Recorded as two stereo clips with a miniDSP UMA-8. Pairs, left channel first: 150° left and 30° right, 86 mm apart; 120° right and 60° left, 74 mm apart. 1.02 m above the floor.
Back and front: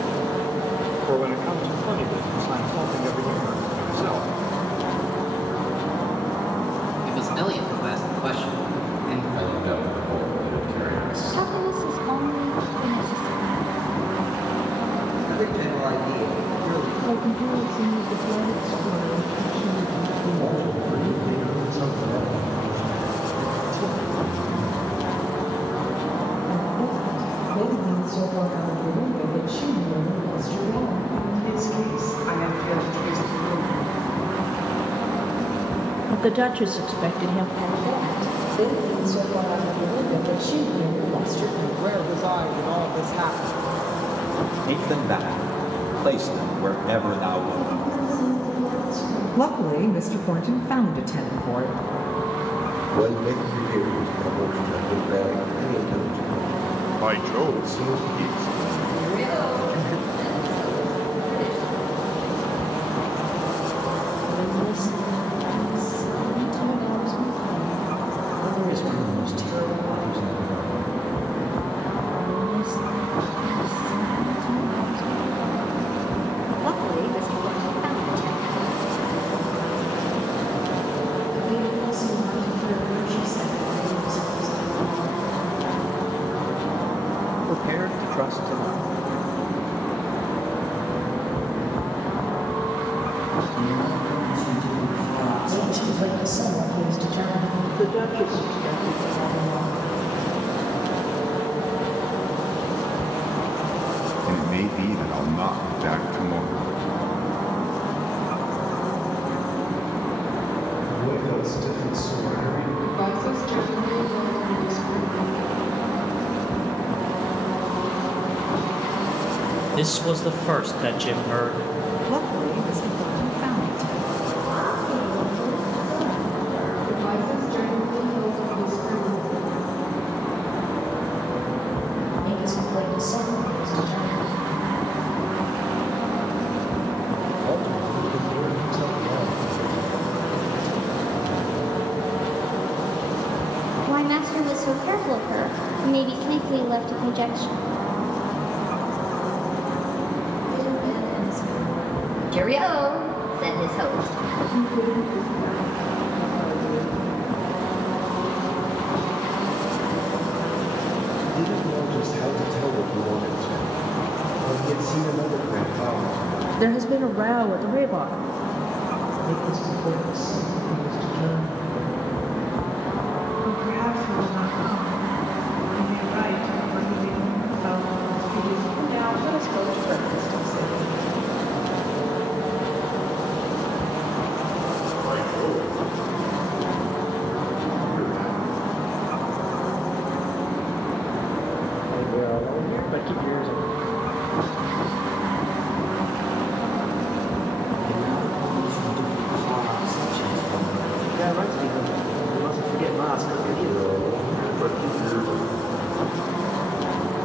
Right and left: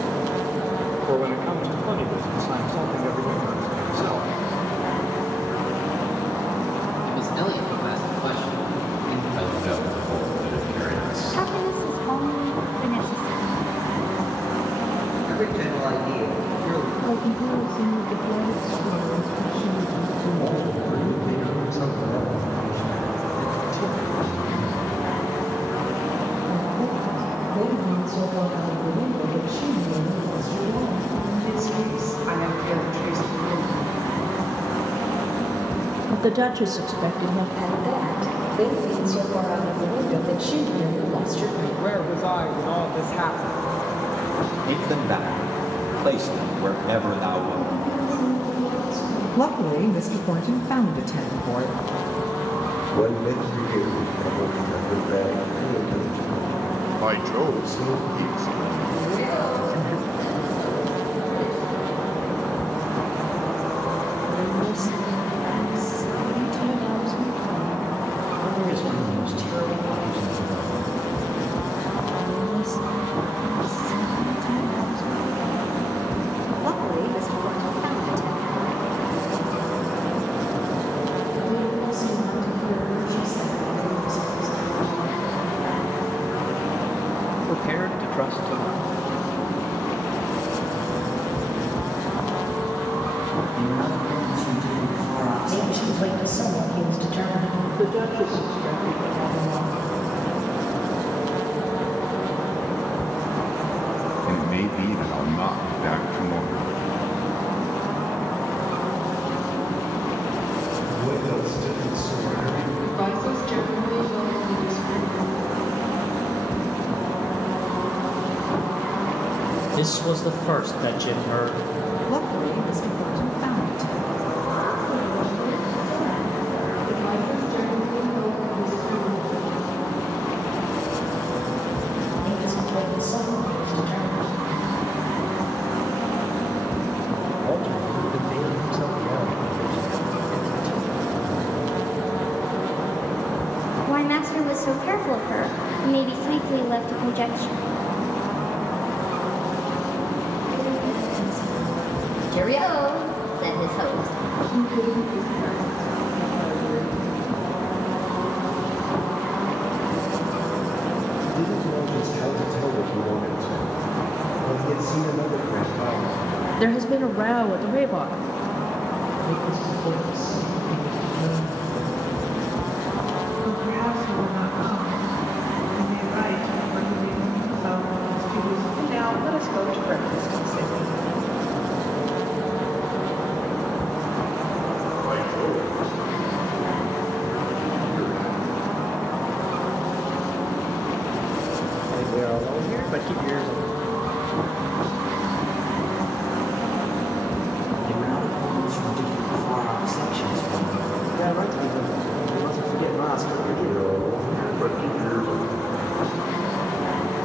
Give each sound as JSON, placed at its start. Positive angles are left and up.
{"t": 1.1, "sound": "a man speaking", "azimuth_deg": 25, "distance_m": 1.3}
{"t": 7.0, "sound": "a man speaking", "azimuth_deg": -120, "distance_m": 1.7}
{"t": 9.3, "sound": "a man speaking", "azimuth_deg": -30, "distance_m": 3.5}
{"t": 11.3, "sound": "a woman speaking", "azimuth_deg": -55, "distance_m": 0.6}
{"t": 15.3, "sound": "a man speaking", "azimuth_deg": -10, "distance_m": 2.5}
{"t": 17.1, "sound": "a woman speaking", "azimuth_deg": -110, "distance_m": 0.9}
{"t": 20.4, "sound": "a man speaking", "azimuth_deg": -80, "distance_m": 5.5}
{"t": 26.5, "sound": "a woman speaking", "azimuth_deg": 95, "distance_m": 3.5}
{"t": 31.1, "sound": "a woman speaking", "azimuth_deg": 105, "distance_m": 5.0}
{"t": 36.1, "sound": "a woman speaking", "azimuth_deg": 40, "distance_m": 0.6}
{"t": 37.6, "sound": "a woman speaking", "azimuth_deg": -10, "distance_m": 2.5}
{"t": 41.6, "sound": "a woman speaking", "azimuth_deg": -60, "distance_m": 0.7}
{"t": 44.7, "sound": "a man speaking", "azimuth_deg": 20, "distance_m": 1.2}
{"t": 47.5, "sound": "a woman speaking", "azimuth_deg": -130, "distance_m": 5.5}
{"t": 49.4, "sound": "a woman speaking", "azimuth_deg": -155, "distance_m": 0.8}
{"t": 52.9, "sound": "a man speaking", "azimuth_deg": -80, "distance_m": 1.7}
{"t": 57.0, "sound": "a man speaking", "azimuth_deg": 30, "distance_m": 0.5}
{"t": 59.0, "sound": "a woman speaking", "azimuth_deg": -125, "distance_m": 2.0}
{"t": 64.3, "sound": "a woman speaking", "azimuth_deg": 160, "distance_m": 1.3}
{"t": 68.4, "sound": "a man speaking", "azimuth_deg": -10, "distance_m": 3.5}
{"t": 72.2, "sound": "a woman speaking", "azimuth_deg": -35, "distance_m": 0.9}
{"t": 76.6, "sound": "a woman speaking", "azimuth_deg": 30, "distance_m": 1.1}
{"t": 81.3, "sound": "a woman speaking", "azimuth_deg": -125, "distance_m": 5.0}
{"t": 87.5, "sound": "a man speaking", "azimuth_deg": -60, "distance_m": 0.7}
{"t": 93.6, "sound": "a man speaking", "azimuth_deg": 140, "distance_m": 5.0}
{"t": 95.5, "sound": "a woman speaking", "azimuth_deg": -55, "distance_m": 4.5}
{"t": 97.7, "sound": "a woman speaking", "azimuth_deg": 95, "distance_m": 1.3}
{"t": 104.3, "sound": "a man speaking", "azimuth_deg": -75, "distance_m": 0.7}
{"t": 110.9, "sound": "a man speaking", "azimuth_deg": 130, "distance_m": 4.0}
{"t": 112.8, "sound": "a woman speaking", "azimuth_deg": 165, "distance_m": 3.0}
{"t": 119.8, "sound": "a man speaking", "azimuth_deg": -120, "distance_m": 0.7}
{"t": 122.1, "sound": "a woman speaking", "azimuth_deg": -90, "distance_m": 1.3}
{"t": 124.5, "sound": "a woman speaking", "azimuth_deg": -135, "distance_m": 5.0}
{"t": 126.9, "sound": "a woman speaking", "azimuth_deg": -145, "distance_m": 3.5}
{"t": 132.2, "sound": "a woman speaking", "azimuth_deg": 180, "distance_m": 5.5}
{"t": 137.4, "sound": "a man speaking", "azimuth_deg": -10, "distance_m": 2.0}
{"t": 143.9, "sound": "a woman speaking", "azimuth_deg": -60, "distance_m": 1.0}
{"t": 150.4, "sound": "a woman speaking", "azimuth_deg": 105, "distance_m": 2.5}
{"t": 152.3, "sound": "a woman speaking", "azimuth_deg": -105, "distance_m": 1.3}
{"t": 154.5, "sound": "a woman speaking", "azimuth_deg": 160, "distance_m": 1.3}
{"t": 161.2, "sound": "a man speaking", "azimuth_deg": -140, "distance_m": 1.4}
{"t": 166.6, "sound": "a woman speaking", "azimuth_deg": -50, "distance_m": 0.6}
{"t": 169.2, "sound": "a woman speaking", "azimuth_deg": -105, "distance_m": 3.0}
{"t": 173.4, "sound": "a woman speaking", "azimuth_deg": 25, "distance_m": 3.5}
{"t": 178.8, "sound": "a woman speaking", "azimuth_deg": -10, "distance_m": 2.5}
{"t": 185.0, "sound": "a man speaking", "azimuth_deg": 180, "distance_m": 3.0}
{"t": 191.9, "sound": "a man speaking", "azimuth_deg": 150, "distance_m": 0.8}
{"t": 197.9, "sound": "a man speaking", "azimuth_deg": -35, "distance_m": 2.5}
{"t": 201.0, "sound": "a man speaking", "azimuth_deg": -105, "distance_m": 1.9}
{"t": 203.4, "sound": "a man speaking", "azimuth_deg": 5, "distance_m": 1.8}